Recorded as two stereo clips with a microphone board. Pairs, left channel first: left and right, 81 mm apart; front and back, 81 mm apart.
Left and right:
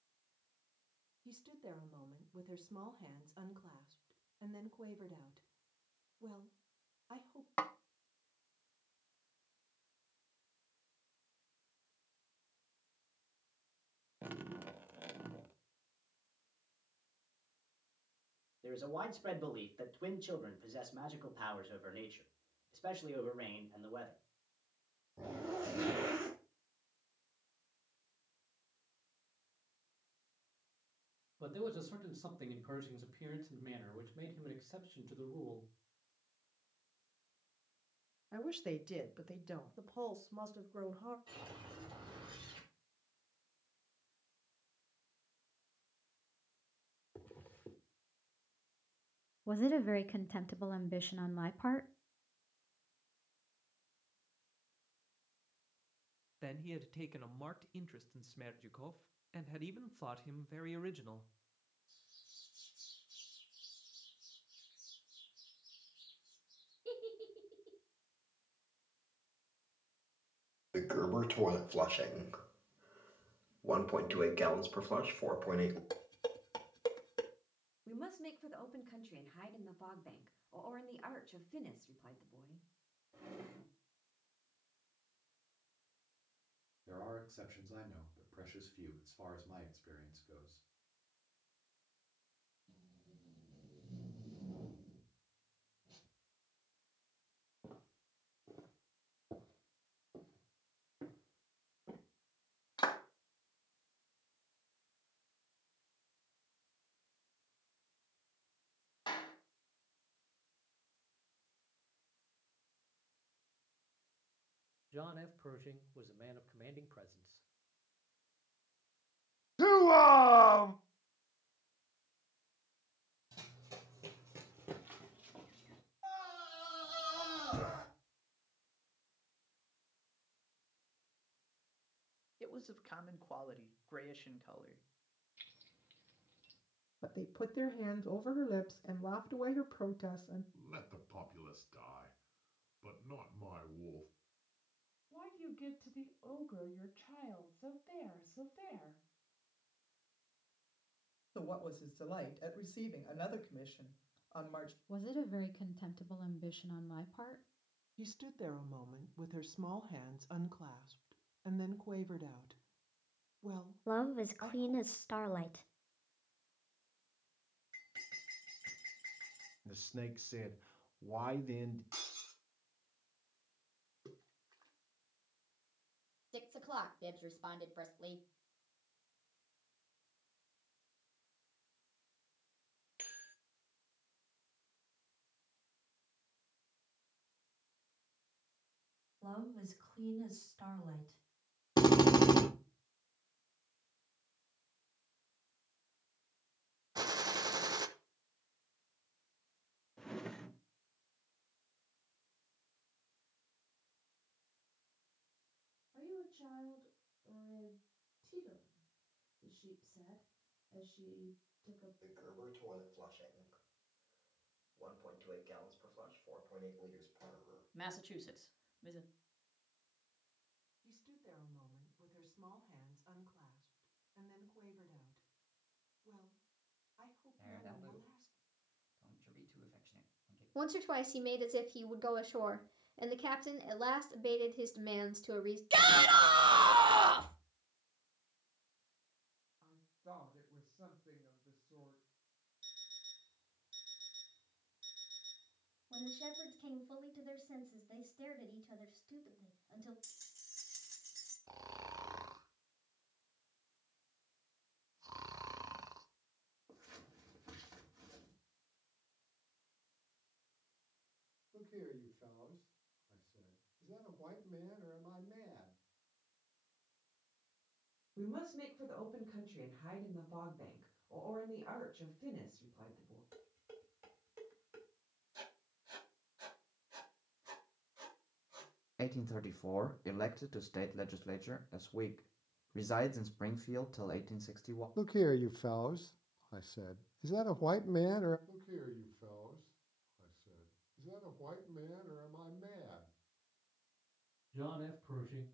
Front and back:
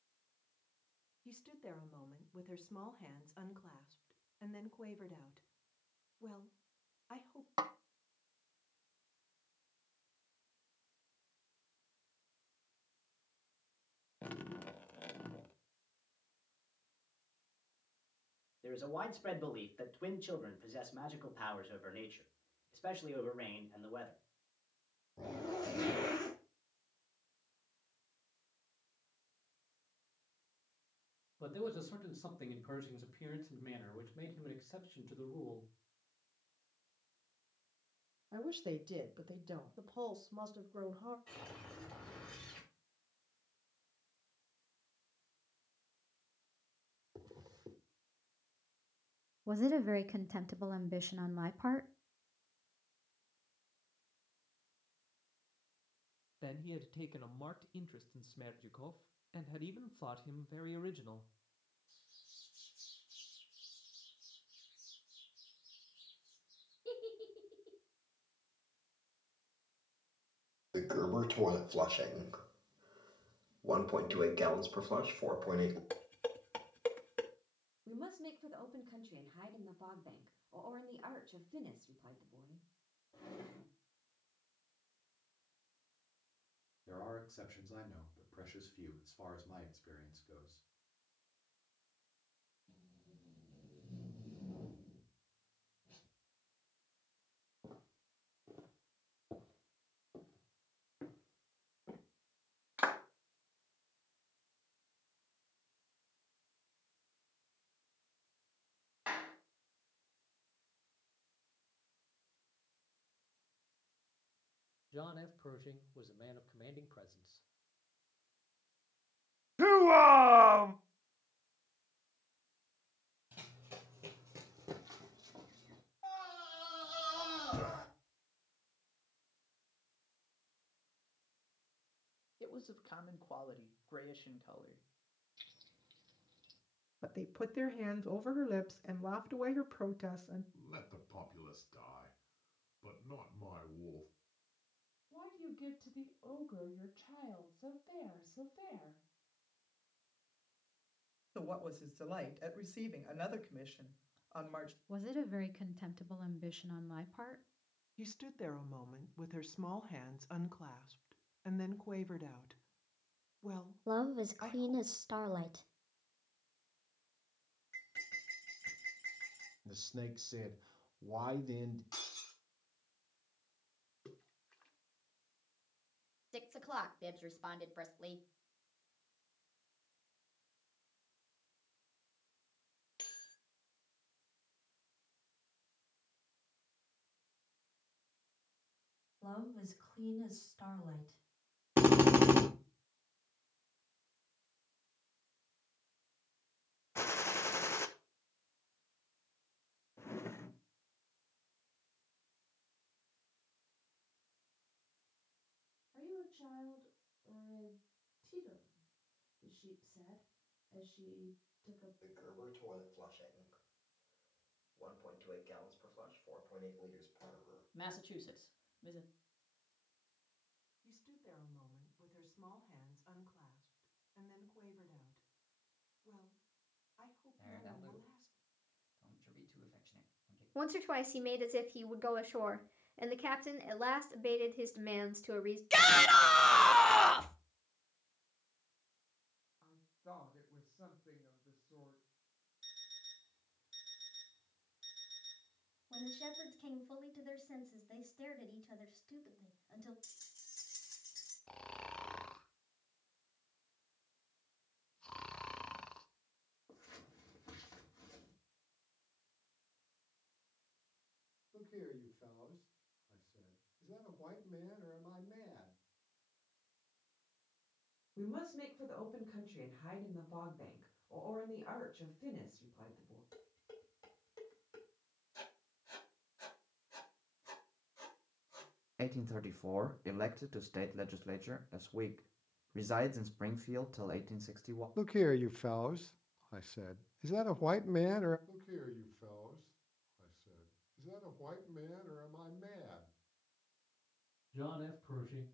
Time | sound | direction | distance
1.2 | a woman speaking | 75° right | 1.4 m
7.6 | a snare drum | 160° left | 0.7 m
14.2 | dripping | 50° right | 0.7 m
18.6 | a man speaking | 65° right | 3.5 m
25.2 | a zipper | 40° right | 4.5 m
31.4 | a man speaking | 45° right | 2.5 m
38.3 | a woman speaking | 170° right | 1.3 m
39.8 | a woman speaking | 145° right | 1.0 m
41.3 | a whoosh | 75° right | 4 m
47.1 | a zipper | 160° left | 1.8 m
49.5 | a woman speaking | 145° left | 0.6 m
56.4 | a man speaking | straight ahead | 0.7 m
61.9 | a bird | 55° right | 7.5 m
66.8 | a giggle | 40° right | 2.5 m
70.7 | a toilet flushing | 160° right | 1.8 m
75.9 | dishes clattering | 70° left | 1.2 m
77.9 | a woman speaking | 175° left | 1.7 m
83.1 | a drawer | 35° right | 2.5 m
86.9 | a man speaking | 45° right | 4 m
92.7 | tape being pulled | 65° right | 6 m
97.6 | footsteps | 160° right | 2.5 m
102.8 | a clap | 115° left | 1.8 m
109.1 | a clap | 110° left | 1.9 m
114.9 | a man speaking | 30° right | 1.1 m
119.6 | a shout | 120° left | 0.5 m
123.3 | running footsteps | 115° right | 2.5 m
126.0 | a scream | 45° right | 8 m
132.4 | a man speaking | 10° left | 1.3 m
135.4 | keys jangling | 155° right | 1.4 m
137.0 | a woman speaking | 85° left | 0.9 m
140.5 | a man speaking | 25° right | 3.5 m
145.1 | a woman speaking | 20° left | 1.6 m
151.3 | a woman speaking | 100° left | 1.9 m
154.9 | a woman speaking | 100° left | 0.9 m
158.0 | a woman speaking | 75° right | 0.8 m
163.9 | a woman speaking | 160° left | 0.7 m
167.7 | cutlery clinking | 55° right | 8.5 m
169.7 | a man speaking | 155° right | 1.0 m
171.9 | breaking glass | 40° right | 6.5 m
174.1 | a splash | 75° right | 1.5 m
176.3 | a woman speaking | 95° right | 1.5 m
183.0 | a bell | 20° right | 0.5 m
189.2 | a woman speaking | 50° right | 8.5 m
191.8 | a drill | 120° left | 1.6 m
196.9 | a gunshot | 55° right | 0.8 m
200.0 | a drawer | 10° left | 0.6 m
205.9 | a woman speaking | 75° right | 4.5 m
212.0 | a toilet flushing | 50° right | 4 m
217.7 | a woman speaking | straight ahead | 2 m
220.8 | a woman speaking | 55° right | 6.5 m
227.4 | a man speaking | 40° right | 6 m
230.6 | a woman speaking | 115° right | 1.1 m
235.7 | a shout | 85° right | 0.9 m
239.6 | a woman speaking | 65° right | 2.5 m
242.6 | an alarm clock | 90° right | 2.5 m
245.9 | a woman speaking | 80° right | 4 m
250.0 | keys jangling | 45° right | 3.5 m
251.5 | snoring | 75° right | 0.6 m
256.7 | scissors | 45° right | 3.5 m
261.5 | a man speaking | 45° right | 6 m
268.2 | a woman speaking | 55° right | 5 m
273.3 | dishes clattering | 35° right | 4 m
275.3 | writing | 50° right | 7 m
279.0 | a man speaking | 130° left | 0.8 m
285.0 | a man speaking | 75° left | 0.5 m
288.5 | a man speaking | 90° right | 2.5 m
294.5 | a man speaking | 35° right | 5 m